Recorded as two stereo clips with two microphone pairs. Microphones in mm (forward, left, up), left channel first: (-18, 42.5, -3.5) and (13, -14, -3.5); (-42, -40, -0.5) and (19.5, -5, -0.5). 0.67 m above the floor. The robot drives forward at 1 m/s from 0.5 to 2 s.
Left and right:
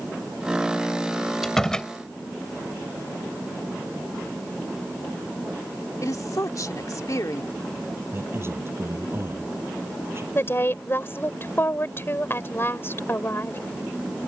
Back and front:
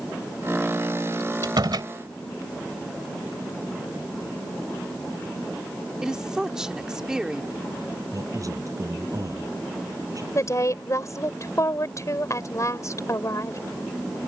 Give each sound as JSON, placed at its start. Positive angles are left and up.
{"t": 1.4, "sound": "a door slam", "azimuth_deg": 35}
{"t": 6.0, "sound": "a woman speaking", "azimuth_deg": 110}
{"t": 8.1, "sound": "a man speaking", "azimuth_deg": -10}
{"t": 10.3, "sound": "a woman speaking", "azimuth_deg": 170}